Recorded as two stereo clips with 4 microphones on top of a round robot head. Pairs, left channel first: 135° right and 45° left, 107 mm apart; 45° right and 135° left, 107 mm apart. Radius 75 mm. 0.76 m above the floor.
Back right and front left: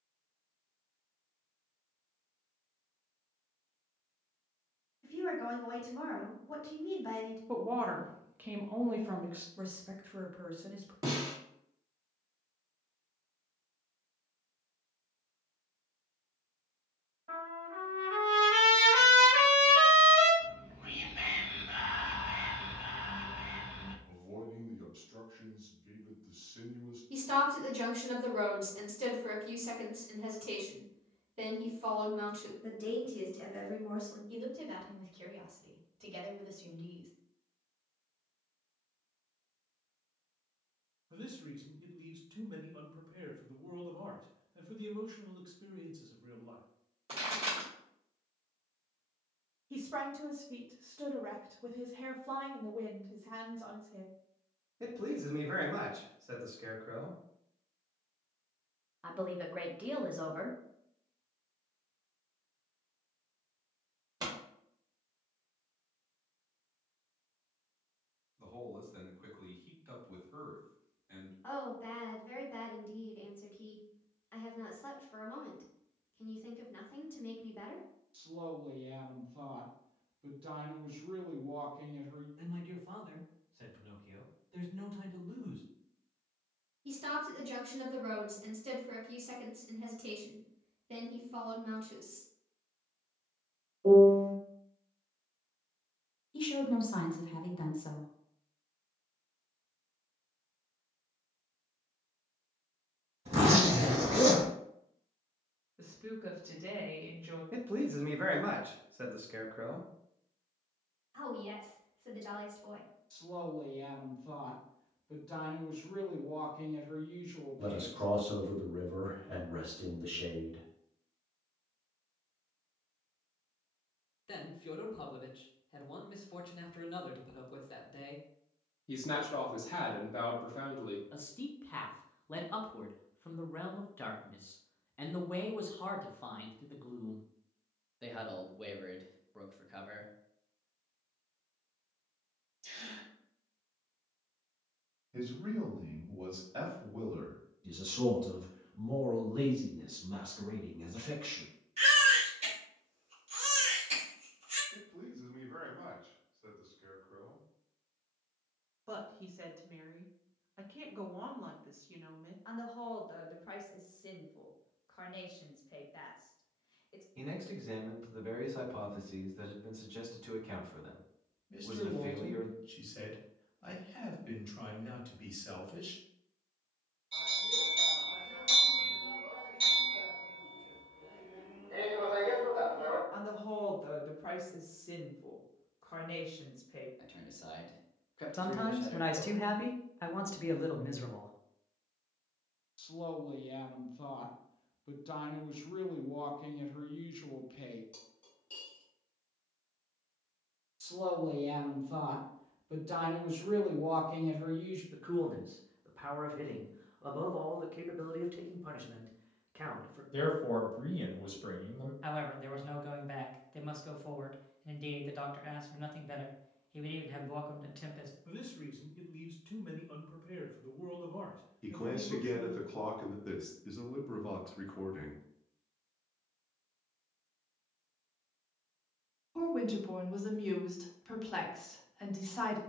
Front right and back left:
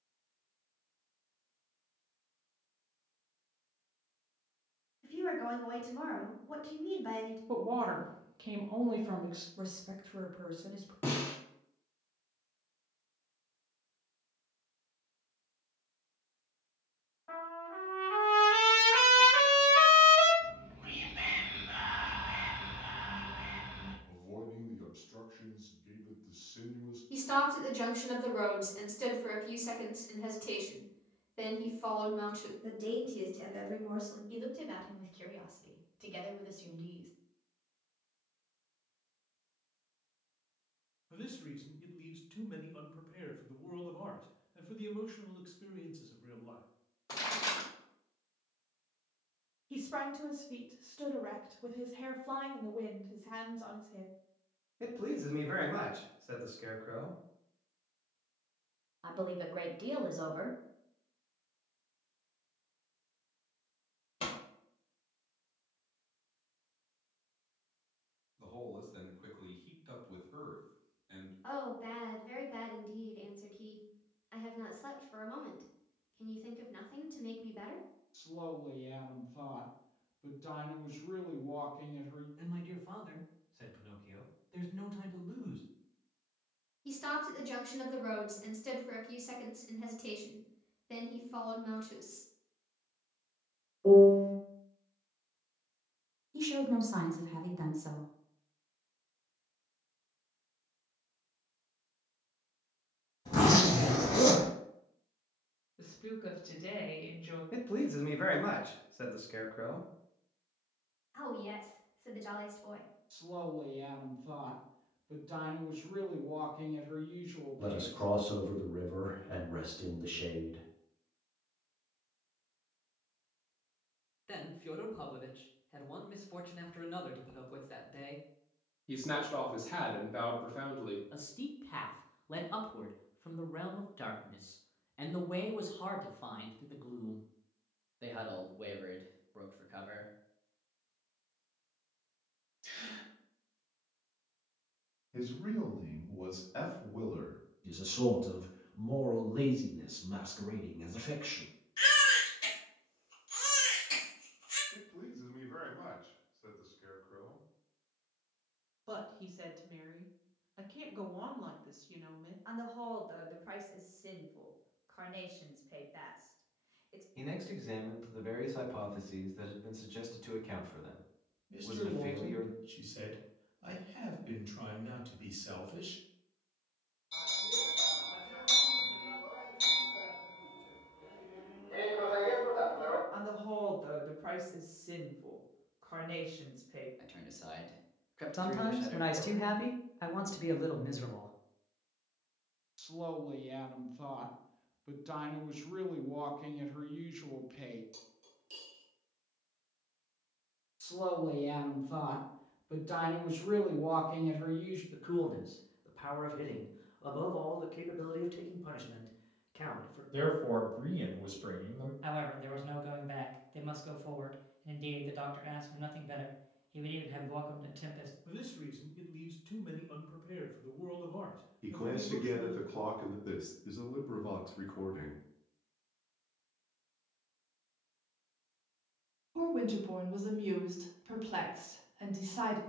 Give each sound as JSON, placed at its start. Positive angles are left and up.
{"t": 5.0, "sound": "a woman speaking", "azimuth_deg": -95, "distance_m": 1.2}
{"t": 7.5, "sound": "a woman speaking", "azimuth_deg": 110, "distance_m": 0.5}
{"t": 9.6, "sound": "a woman speaking", "azimuth_deg": 110, "distance_m": 0.8}
{"t": 11.0, "sound": "a snare drum", "azimuth_deg": 15, "distance_m": 1.1}
{"t": 17.3, "sound": "a trumpet", "azimuth_deg": 35, "distance_m": 1.6}
{"t": 20.4, "sound": "whispering", "azimuth_deg": 90, "distance_m": 1.1}
{"t": 24.1, "sound": "a man speaking", "azimuth_deg": 5, "distance_m": 1.9}
{"t": 27.1, "sound": "a woman speaking", "azimuth_deg": 30, "distance_m": 1.7}
{"t": 32.6, "sound": "a woman speaking", "azimuth_deg": 150, "distance_m": 1.4}
{"t": 34.3, "sound": "a woman speaking", "azimuth_deg": 60, "distance_m": 1.8}
{"t": 41.1, "sound": "a man speaking", "azimuth_deg": 35, "distance_m": 0.9}
{"t": 47.1, "sound": "a pop", "azimuth_deg": 15, "distance_m": 1.5}
{"t": 49.7, "sound": "a woman speaking", "azimuth_deg": 75, "distance_m": 0.7}
{"t": 54.8, "sound": "a man speaking", "azimuth_deg": 80, "distance_m": 1.2}
{"t": 59.0, "sound": "a woman speaking", "azimuth_deg": 115, "distance_m": 0.7}
{"t": 64.2, "sound": "a pop", "azimuth_deg": -10, "distance_m": 1.0}
{"t": 68.4, "sound": "a man speaking", "azimuth_deg": 105, "distance_m": 1.5}
{"t": 71.4, "sound": "a woman speaking", "azimuth_deg": -95, "distance_m": 0.9}
{"t": 78.1, "sound": "a woman speaking", "azimuth_deg": 15, "distance_m": 1.3}
{"t": 82.4, "sound": "a man speaking", "azimuth_deg": 55, "distance_m": 1.9}
{"t": 86.8, "sound": "a woman speaking", "azimuth_deg": 45, "distance_m": 1.0}
{"t": 93.8, "sound": "a piano", "azimuth_deg": 70, "distance_m": 1.5}
{"t": 96.3, "sound": "a woman speaking", "azimuth_deg": -170, "distance_m": 0.7}
{"t": 103.2, "sound": "a zipper", "azimuth_deg": 15, "distance_m": 1.7}
{"t": 105.8, "sound": "a woman speaking", "azimuth_deg": -20, "distance_m": 1.1}
{"t": 107.5, "sound": "a man speaking", "azimuth_deg": 5, "distance_m": 0.6}
{"t": 111.1, "sound": "a woman speaking", "azimuth_deg": 20, "distance_m": 1.5}
{"t": 113.1, "sound": "a woman speaking", "azimuth_deg": 140, "distance_m": 1.1}
{"t": 117.6, "sound": "a man speaking", "azimuth_deg": 60, "distance_m": 1.8}
{"t": 124.3, "sound": "a man speaking", "azimuth_deg": -115, "distance_m": 0.7}
{"t": 128.9, "sound": "a man speaking", "azimuth_deg": -115, "distance_m": 0.6}
{"t": 131.1, "sound": "a man speaking", "azimuth_deg": -90, "distance_m": 0.6}
{"t": 138.0, "sound": "a man speaking", "azimuth_deg": 120, "distance_m": 0.6}
{"t": 142.6, "sound": "a gasp", "azimuth_deg": 60, "distance_m": 1.7}
{"t": 145.1, "sound": "a man speaking", "azimuth_deg": 15, "distance_m": 1.8}
{"t": 147.6, "sound": "a man speaking", "azimuth_deg": 75, "distance_m": 1.9}
{"t": 151.8, "sound": "a baby crying", "azimuth_deg": 10, "distance_m": 1.3}
{"t": 154.7, "sound": "a man speaking", "azimuth_deg": 10, "distance_m": 1.7}
{"t": 158.9, "sound": "a woman speaking", "azimuth_deg": 100, "distance_m": 0.8}
{"t": 162.4, "sound": "a woman speaking", "azimuth_deg": -170, "distance_m": 0.8}
{"t": 167.2, "sound": "a man speaking", "azimuth_deg": 55, "distance_m": 2.0}
{"t": 171.5, "sound": "a man speaking", "azimuth_deg": 140, "distance_m": 1.2}
{"t": 177.1, "sound": "a bell", "azimuth_deg": 5, "distance_m": 1.3}
{"t": 183.1, "sound": "a woman speaking", "azimuth_deg": 175, "distance_m": 0.7}
{"t": 187.0, "sound": "a man speaking", "azimuth_deg": -125, "distance_m": 0.8}
{"t": 188.3, "sound": "a man speaking", "azimuth_deg": -85, "distance_m": 0.5}
{"t": 192.8, "sound": "a woman speaking", "azimuth_deg": -140, "distance_m": 0.5}
{"t": 197.9, "sound": "cutlery clinking", "azimuth_deg": 145, "distance_m": 1.0}
{"t": 200.8, "sound": "a woman speaking", "azimuth_deg": 30, "distance_m": 1.5}
{"t": 204.9, "sound": "a man speaking", "azimuth_deg": -30, "distance_m": 0.7}
{"t": 210.1, "sound": "a man speaking", "azimuth_deg": 180, "distance_m": 0.8}
{"t": 212.0, "sound": "a man speaking", "azimuth_deg": 140, "distance_m": 0.8}
{"t": 218.2, "sound": "a man speaking", "azimuth_deg": -60, "distance_m": 0.8}
{"t": 221.6, "sound": "a man speaking", "azimuth_deg": 160, "distance_m": 0.8}
{"t": 223.2, "sound": "a man speaking", "azimuth_deg": -55, "distance_m": 0.5}
{"t": 229.3, "sound": "a woman speaking", "azimuth_deg": 135, "distance_m": 0.8}